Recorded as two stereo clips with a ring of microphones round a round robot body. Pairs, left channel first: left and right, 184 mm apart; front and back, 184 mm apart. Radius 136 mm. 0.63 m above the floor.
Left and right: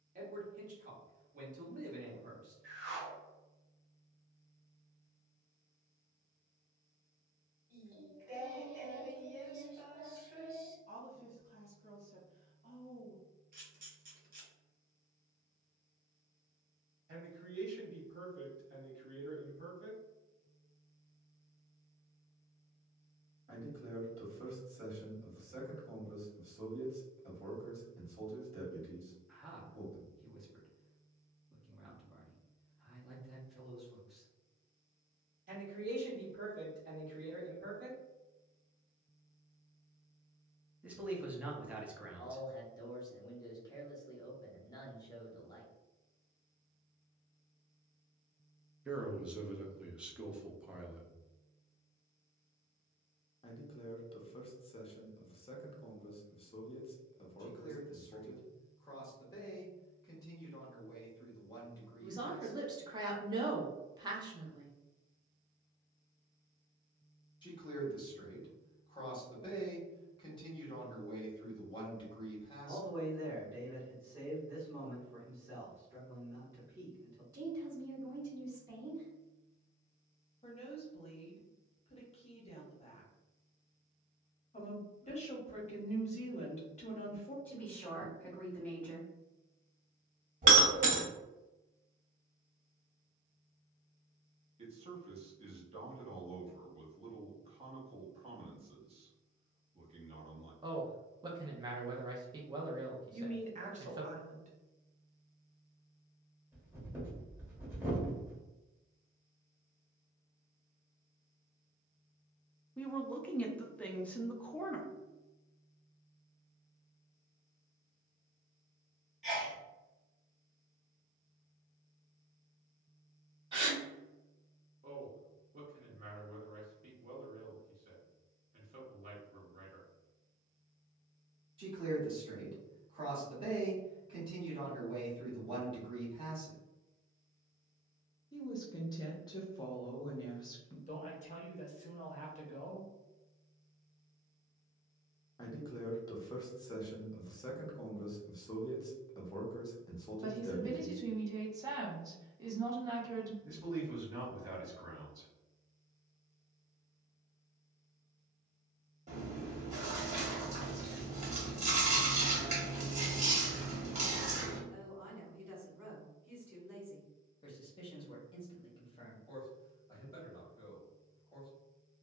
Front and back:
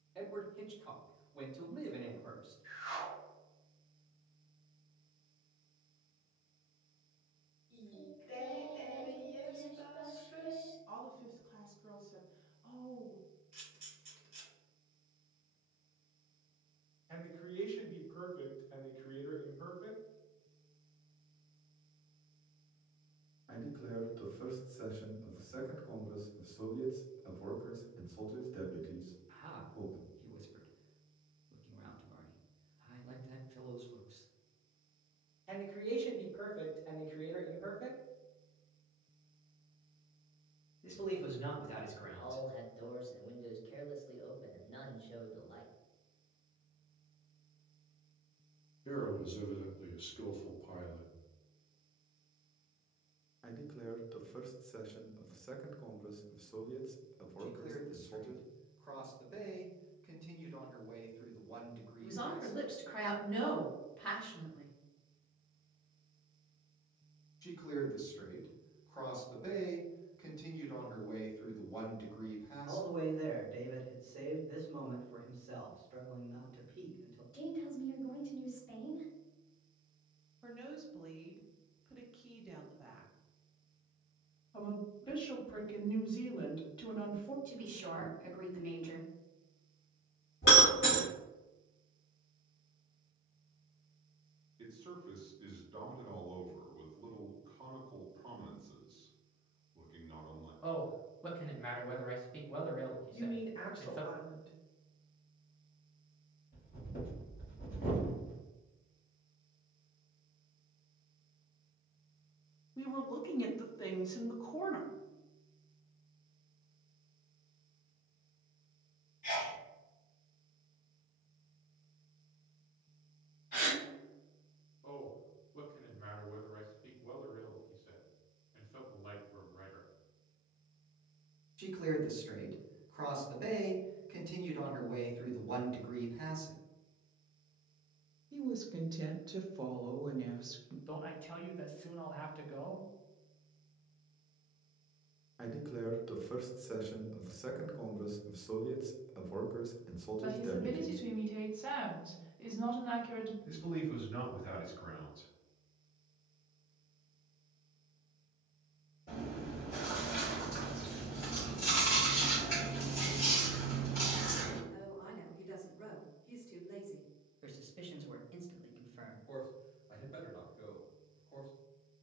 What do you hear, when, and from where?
0.1 s a man speaking: 95° right, 1.1 m
2.6 s a whoosh: 100° right, 1.2 m
7.7 s singing: 15° right, 1.2 m
10.9 s a woman speaking: 55° left, 1.5 m
13.5 s a camera shutter: 125° right, 0.9 m
17.1 s a man speaking: 105° right, 1.4 m
23.5 s a man speaking: 125° right, 1.3 m
29.3 s a man speaking: straight behind, 0.7 m
35.5 s a man speaking: 90° right, 1.1 m
40.8 s a man speaking: 10° right, 0.8 m
42.2 s a man speaking: 35° left, 1.0 m
48.9 s a man speaking: 10° right, 0.7 m
53.4 s a man speaking: 85° left, 0.6 m
57.4 s a man speaking: 80° left, 0.9 m
62.0 s a woman speaking: 75° right, 0.8 m
67.4 s a man speaking: 50° left, 1.2 m
72.7 s a man speaking: 160° right, 0.9 m
77.3 s a woman speaking: 25° right, 1.6 m
80.4 s a woman speaking: 95° left, 0.8 m
84.5 s a woman speaking: 55° left, 1.0 m
87.5 s a woman speaking: 170° left, 1.1 m
90.4 s breaking glass: 45° right, 0.7 m
94.6 s a man speaking: 125° right, 0.7 m
100.6 s a man speaking: 75° right, 0.5 m
103.1 s a woman speaking: 55° right, 0.8 m
106.5 s breathing: 15° right, 1.3 m
112.8 s a woman speaking: 20° left, 0.5 m
119.2 s a sneeze: straight ahead, 1.4 m
123.5 s a gasp: 35° right, 1.3 m
124.8 s a man speaking: 50° right, 1.0 m
131.6 s a man speaking: 155° right, 1.0 m
138.3 s a woman speaking: 135° left, 0.6 m
140.9 s a man speaking: 80° left, 0.8 m
145.4 s a man speaking: 95° left, 0.6 m
150.2 s a woman speaking: 110° right, 0.6 m
153.4 s a man speaking: 25° right, 1.7 m
159.1 s chewing: 40° right, 1.2 m
164.7 s a woman speaking: 15° right, 1.5 m
167.4 s a man speaking: 140° left, 0.7 m
169.3 s a man speaking: 30° left, 1.4 m